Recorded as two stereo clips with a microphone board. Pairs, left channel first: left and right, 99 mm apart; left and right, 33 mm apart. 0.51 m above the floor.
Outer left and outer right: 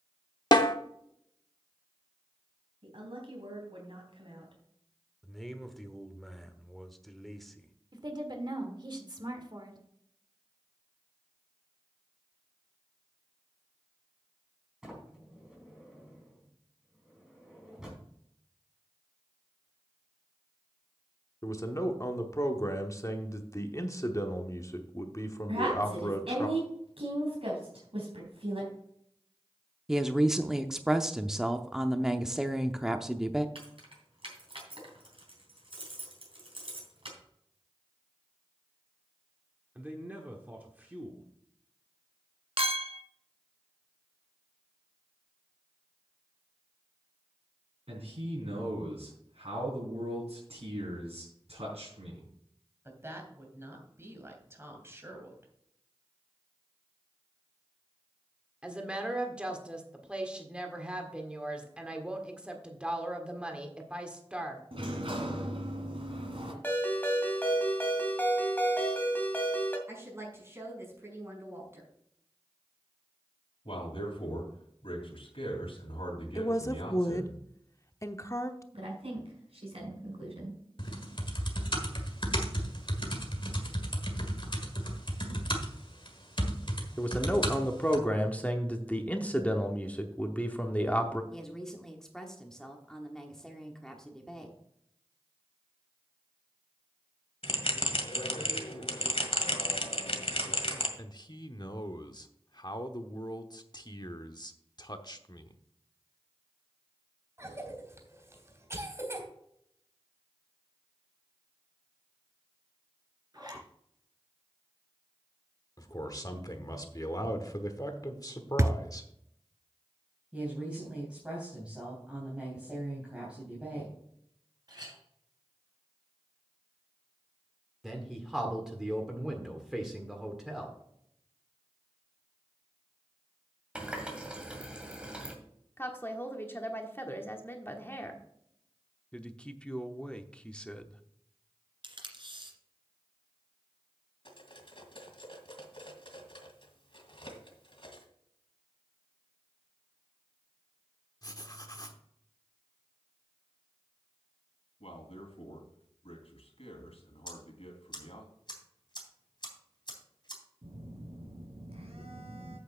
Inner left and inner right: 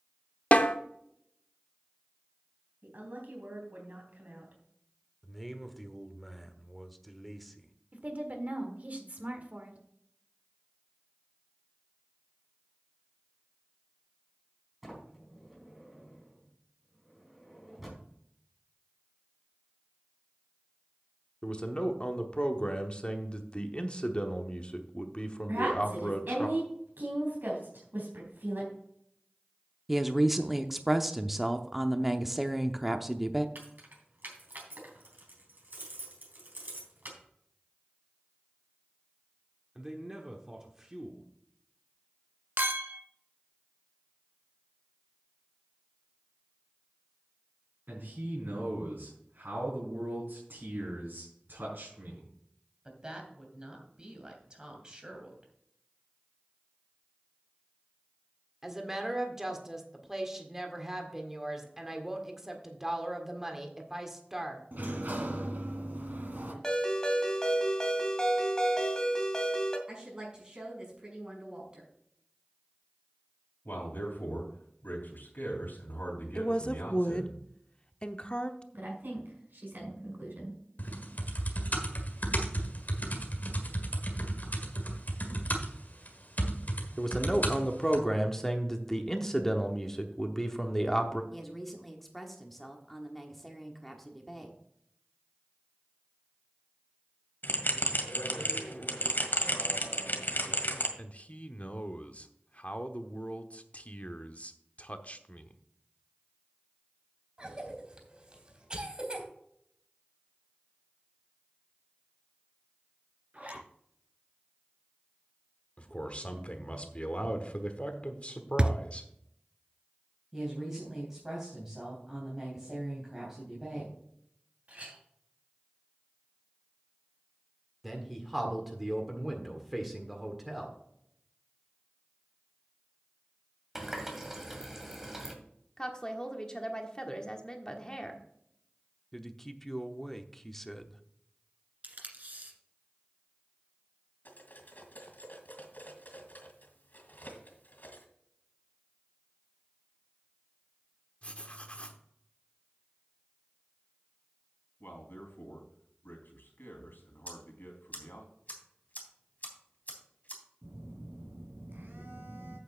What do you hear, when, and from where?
0.5 s a snare drum: 45° left (ahead or behind), 0.8 m
2.8 s a woman speaking: 60° right (ahead or behind), 3.5 m
5.2 s a man speaking: centre (ahead or behind), 1.2 m
7.9 s a woman speaking: 45° right (ahead or behind), 1.8 m
14.8 s a sliding door: 5° right (ahead or behind), 4 m
21.4 s a man speaking: 30° left (ahead or behind), 1.1 m
25.5 s a woman speaking: 70° right (ahead or behind), 3.5 m
29.9 s a woman speaking: 5° right (ahead or behind), 0.6 m
33.5 s keys jangling: 65° right (ahead or behind), 3 m
39.8 s a man speaking: 15° right (ahead or behind), 1.1 m
42.6 s a clink: 65° right (ahead or behind), 0.8 m
47.9 s a man speaking: 80° right, 4 m
52.9 s a woman speaking: 25° right (ahead or behind), 2.5 m
58.6 s a woman speaking: 10° right (ahead or behind), 1.7 m
64.7 s a sliding door: 65° right (ahead or behind), 1.9 m
66.6 s a ringtone: 20° left (ahead or behind), 2 m
69.9 s a woman speaking: 25° right (ahead or behind), 5 m
73.7 s a man speaking: 65° left (ahead or behind), 3 m
76.3 s a woman speaking: 30° left (ahead or behind), 0.8 m
78.7 s a woman speaking: 70° right (ahead or behind), 5.5 m
80.8 s typing on a keyboard: 55° left (ahead or behind), 1.6 m
87.0 s a man speaking: 15° left (ahead or behind), 1.0 m
91.3 s a woman speaking: 5° left (ahead or behind), 1.3 m
97.4 s a bell: 70° left (ahead or behind), 1.7 m
101.0 s a man speaking: 45° left (ahead or behind), 0.9 m
107.4 s a cough: 25° right (ahead or behind), 3 m
113.3 s a zipper: 45° right (ahead or behind), 4 m
115.8 s a man speaking: 40° left (ahead or behind), 1.1 m
118.6 s a thud: 30° right (ahead or behind), 0.6 m
120.3 s a woman speaking: 10° right (ahead or behind), 3.5 m
124.7 s a clink: 45° right (ahead or behind), 3 m
127.8 s a man speaking: 5° right (ahead or behind), 1.6 m
133.8 s a running tap: 10° right (ahead or behind), 1.9 m
135.8 s a woman speaking: 25° left (ahead or behind), 1.3 m
139.1 s a man speaking: 10° left (ahead or behind), 0.8 m
141.8 s tape being pulled: 55° right (ahead or behind), 1.9 m
144.2 s cutlery clinking: 60° left (ahead or behind), 1.9 m
151.2 s writing: 40° left (ahead or behind), 1.1 m
154.8 s a man speaking: 80° left, 3 m
157.3 s ticking: 45° left (ahead or behind), 3.5 m
160.6 s a phone buzzing: 85° right, 2 m